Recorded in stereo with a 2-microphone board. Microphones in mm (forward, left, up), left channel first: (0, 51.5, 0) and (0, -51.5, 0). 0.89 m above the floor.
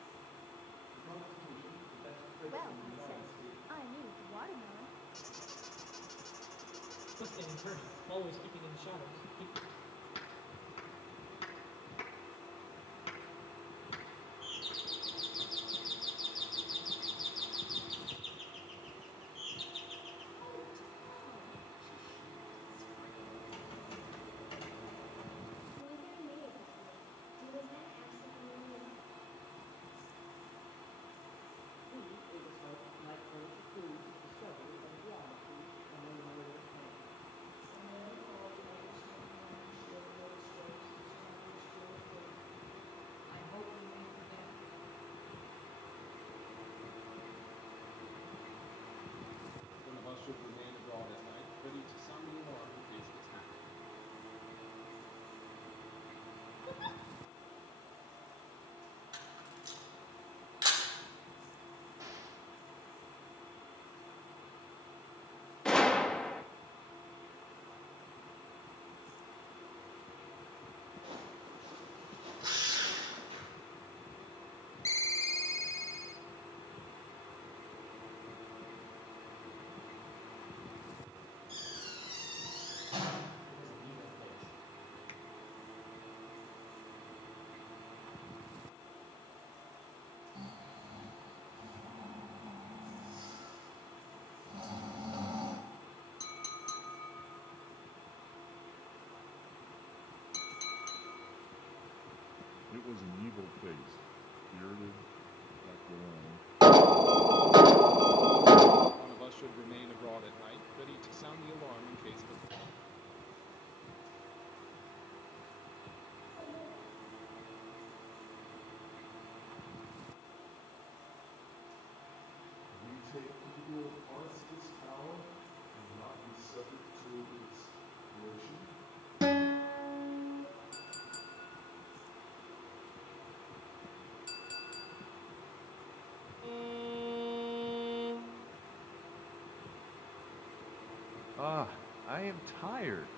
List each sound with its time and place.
0.9 s a man speaking: 25° right (ahead or behind), 4.5 m
2.5 s a woman speaking: 25° right (ahead or behind), 0.8 m
5.1 s a squeak: 5° left (ahead or behind), 1.5 m
7.2 s a man speaking: 80° left, 3 m
9.6 s hammering: 80° left, 3 m
14.4 s a doorbell: centre (ahead or behind), 3 m
20.4 s a woman speaking: 50° left (ahead or behind), 8 m
23.2 s typing on a keyboard: 65° left (ahead or behind), 5 m
25.8 s a woman speaking: 10° right (ahead or behind), 9.5 m
31.9 s a man speaking: 45° left (ahead or behind), 2.0 m
37.7 s a woman speaking: 55° right (ahead or behind), 4 m
43.2 s a man speaking: 60° left (ahead or behind), 6 m
49.9 s a man speaking: 45° left (ahead or behind), 1.5 m
56.7 s a giggle: 50° left (ahead or behind), 1.3 m
59.1 s a camera shutter: 45° right (ahead or behind), 4 m
62.0 s an explosion: 35° right (ahead or behind), 1.2 m
65.7 s a gunshot: 5° left (ahead or behind), 1.0 m
71.0 s footsteps: 75° right (ahead or behind), 5.5 m
72.4 s a drill: 50° right (ahead or behind), 2.5 m
74.8 s a ringtone: 30° left (ahead or behind), 0.8 m
81.5 s a door slam: 70° right (ahead or behind), 5.5 m
83.4 s a man speaking: 40° right (ahead or behind), 9 m
85.1 s a finger snap: 65° left (ahead or behind), 0.8 m
90.3 s snoring: 60° right (ahead or behind), 2 m
96.2 s a clink: 40° left (ahead or behind), 1.1 m
102.7 s a man speaking: 5° right (ahead or behind), 0.5 m
106.6 s an alarm: 45° right (ahead or behind), 0.6 m
109.0 s a man speaking: 5° left (ahead or behind), 0.6 m
112.4 s a microwave: 15° right (ahead or behind), 10 m
116.1 s a child speaking: 5° right (ahead or behind), 6.5 m
122.7 s a man speaking: 20° left (ahead or behind), 5 m
129.2 s a guitar: 40° right (ahead or behind), 1.3 m
130.7 s a clink: 50° left (ahead or behind), 1.1 m
136.4 s a violin: 55° right (ahead or behind), 0.8 m
141.4 s a man speaking: 20° right (ahead or behind), 0.5 m